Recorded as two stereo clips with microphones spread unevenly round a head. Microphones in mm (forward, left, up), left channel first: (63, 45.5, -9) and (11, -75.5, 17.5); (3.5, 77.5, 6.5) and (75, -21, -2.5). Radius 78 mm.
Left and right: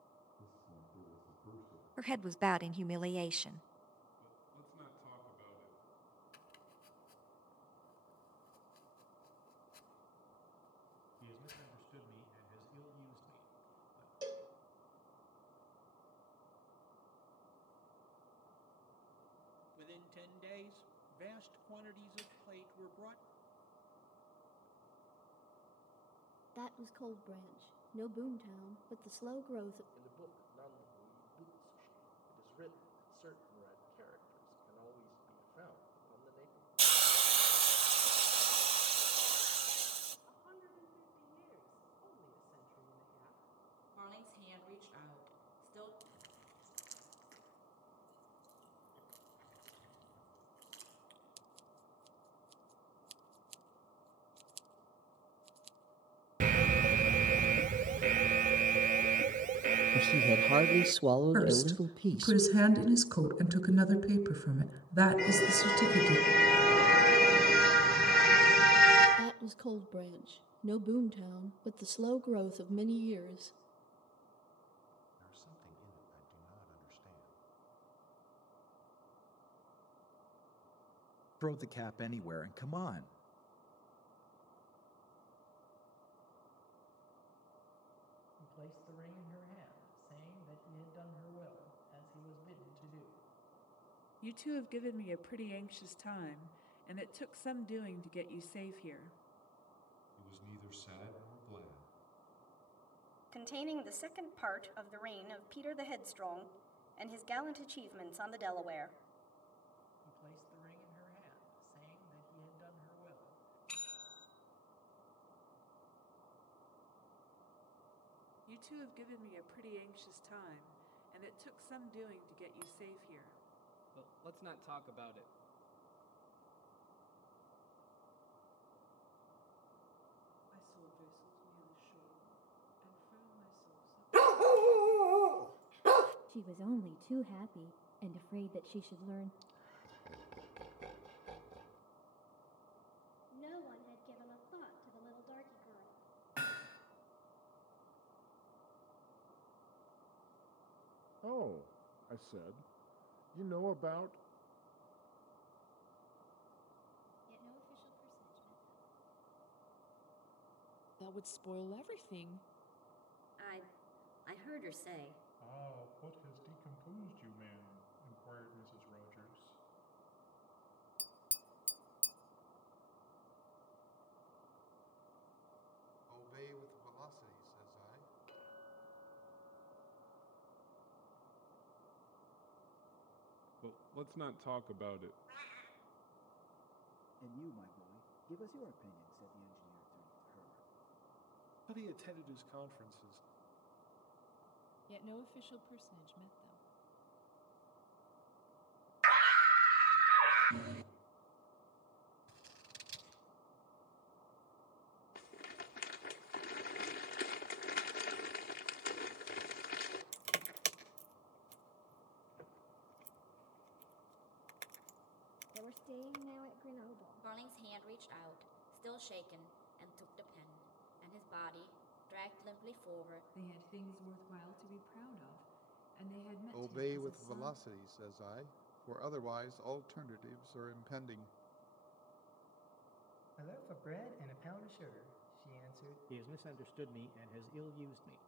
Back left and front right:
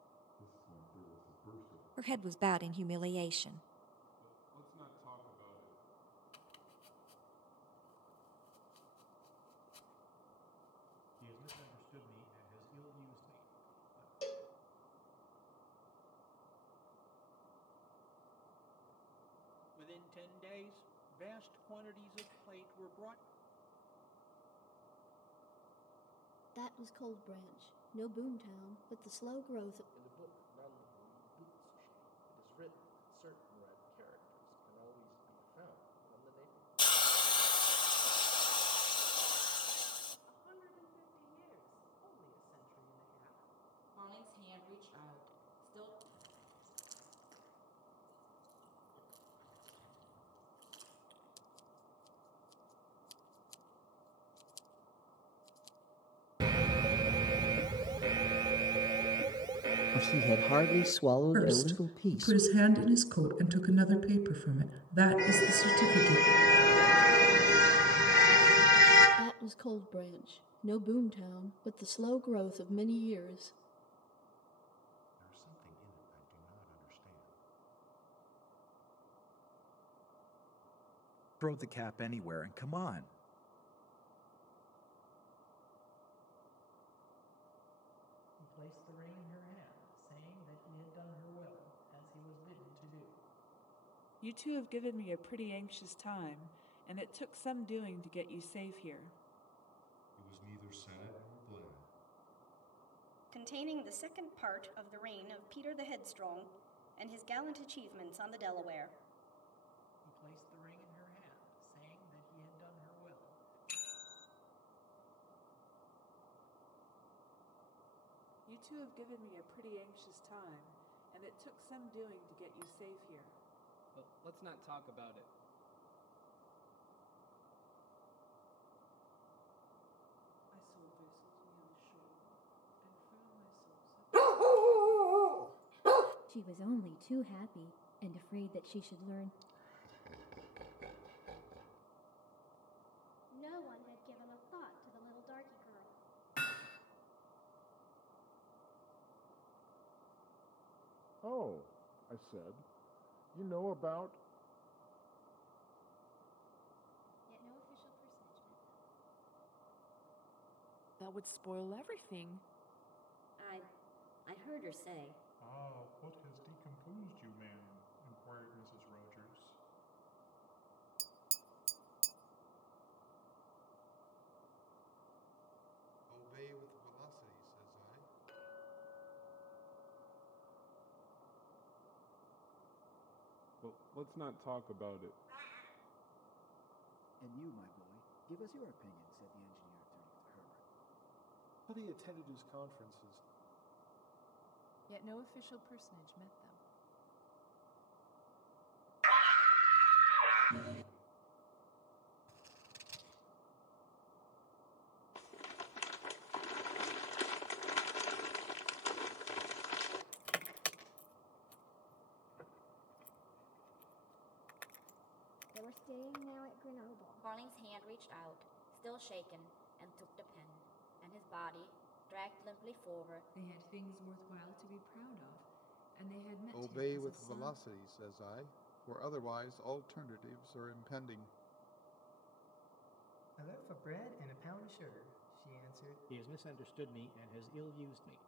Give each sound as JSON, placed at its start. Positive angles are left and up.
{"t": 0.4, "sound": "a man speaking", "azimuth_deg": 175, "distance_m": 8.0}
{"t": 2.0, "sound": "a woman speaking", "azimuth_deg": -25, "distance_m": 0.6}
{"t": 4.2, "sound": "a man speaking", "azimuth_deg": -125, "distance_m": 9.5}
{"t": 6.3, "sound": "chopping", "azimuth_deg": 95, "distance_m": 3.0}
{"t": 11.2, "sound": "a man speaking", "azimuth_deg": -140, "distance_m": 6.0}
{"t": 14.2, "sound": "a cowbell", "azimuth_deg": 180, "distance_m": 2.5}
{"t": 19.8, "sound": "a man speaking", "azimuth_deg": -145, "distance_m": 2.0}
{"t": 22.2, "sound": "a snare drum", "azimuth_deg": -85, "distance_m": 5.5}
{"t": 26.6, "sound": "a woman speaking", "azimuth_deg": 165, "distance_m": 1.4}
{"t": 29.9, "sound": "a man speaking", "azimuth_deg": -80, "distance_m": 3.0}
{"t": 36.8, "sound": "a hiss", "azimuth_deg": -170, "distance_m": 0.7}
{"t": 40.3, "sound": "a woman speaking", "azimuth_deg": 165, "distance_m": 4.0}
{"t": 44.0, "sound": "a woman speaking", "azimuth_deg": -120, "distance_m": 9.5}
{"t": 46.0, "sound": "crushing", "azimuth_deg": -125, "distance_m": 6.5}
{"t": 51.4, "sound": "scissors", "azimuth_deg": -165, "distance_m": 0.6}
{"t": 56.4, "sound": "an alarm", "azimuth_deg": -105, "distance_m": 0.5}
{"t": 59.9, "sound": "a man speaking", "azimuth_deg": -175, "distance_m": 0.5}
{"t": 61.3, "sound": "a woman speaking", "azimuth_deg": -55, "distance_m": 5.0}
{"t": 65.2, "sound": "a car horn", "azimuth_deg": 155, "distance_m": 9.5}
{"t": 69.2, "sound": "a woman speaking", "azimuth_deg": -175, "distance_m": 1.4}
{"t": 75.2, "sound": "a man speaking", "azimuth_deg": -60, "distance_m": 5.0}
{"t": 81.4, "sound": "a man speaking", "azimuth_deg": 65, "distance_m": 0.6}
{"t": 88.4, "sound": "a man speaking", "azimuth_deg": 155, "distance_m": 5.5}
{"t": 94.2, "sound": "a woman speaking", "azimuth_deg": 90, "distance_m": 1.3}
{"t": 100.2, "sound": "a man speaking", "azimuth_deg": -70, "distance_m": 8.5}
{"t": 103.3, "sound": "a woman speaking", "azimuth_deg": -35, "distance_m": 2.0}
{"t": 110.0, "sound": "a man speaking", "azimuth_deg": 170, "distance_m": 5.0}
{"t": 113.7, "sound": "a bell", "azimuth_deg": 155, "distance_m": 2.5}
{"t": 118.5, "sound": "a woman speaking", "azimuth_deg": -120, "distance_m": 2.0}
{"t": 122.6, "sound": "a chime", "azimuth_deg": -115, "distance_m": 0.6}
{"t": 124.0, "sound": "a man speaking", "azimuth_deg": -80, "distance_m": 1.4}
{"t": 130.5, "sound": "a woman speaking", "azimuth_deg": -85, "distance_m": 9.0}
{"t": 134.1, "sound": "a dog barking", "azimuth_deg": -115, "distance_m": 0.8}
{"t": 136.3, "sound": "a woman speaking", "azimuth_deg": 165, "distance_m": 1.0}
{"t": 139.4, "sound": "laughter", "azimuth_deg": -75, "distance_m": 3.5}
{"t": 143.3, "sound": "a woman speaking", "azimuth_deg": 110, "distance_m": 2.5}
{"t": 146.4, "sound": "hammering", "azimuth_deg": 170, "distance_m": 5.0}
{"t": 151.2, "sound": "a man speaking", "azimuth_deg": -135, "distance_m": 0.5}
{"t": 157.3, "sound": "a woman speaking", "azimuth_deg": -165, "distance_m": 6.0}
{"t": 161.0, "sound": "a woman speaking", "azimuth_deg": 45, "distance_m": 0.6}
{"t": 163.4, "sound": "a woman speaking", "azimuth_deg": -110, "distance_m": 2.5}
{"t": 165.4, "sound": "a man speaking", "azimuth_deg": 145, "distance_m": 4.5}
{"t": 171.0, "sound": "tapping", "azimuth_deg": -15, "distance_m": 0.5}
{"t": 176.1, "sound": "a man speaking", "azimuth_deg": -55, "distance_m": 4.5}
{"t": 178.3, "sound": "a clink", "azimuth_deg": -170, "distance_m": 7.0}
{"t": 183.6, "sound": "a man speaking", "azimuth_deg": -120, "distance_m": 0.5}
{"t": 185.3, "sound": "a cat meowing", "azimuth_deg": -130, "distance_m": 4.5}
{"t": 187.2, "sound": "a man speaking", "azimuth_deg": 135, "distance_m": 1.1}
{"t": 191.7, "sound": "a man speaking", "azimuth_deg": -115, "distance_m": 2.0}
{"t": 194.9, "sound": "a woman speaking", "azimuth_deg": 65, "distance_m": 1.2}
{"t": 199.0, "sound": "a scream", "azimuth_deg": -105, "distance_m": 1.7}
{"t": 202.3, "sound": "scissors", "azimuth_deg": -135, "distance_m": 5.0}
{"t": 205.2, "sound": "a rattle", "azimuth_deg": 90, "distance_m": 1.7}
{"t": 210.1, "sound": "crushing", "azimuth_deg": -155, "distance_m": 1.5}
{"t": 215.5, "sound": "a woman speaking", "azimuth_deg": -170, "distance_m": 1.3}
{"t": 217.2, "sound": "a woman speaking", "azimuth_deg": -150, "distance_m": 3.0}
{"t": 223.3, "sound": "a woman speaking", "azimuth_deg": 145, "distance_m": 7.0}
{"t": 226.5, "sound": "a man speaking", "azimuth_deg": 180, "distance_m": 0.6}
{"t": 233.4, "sound": "a man speaking", "azimuth_deg": 150, "distance_m": 5.5}
{"t": 236.1, "sound": "a man speaking", "azimuth_deg": 165, "distance_m": 1.1}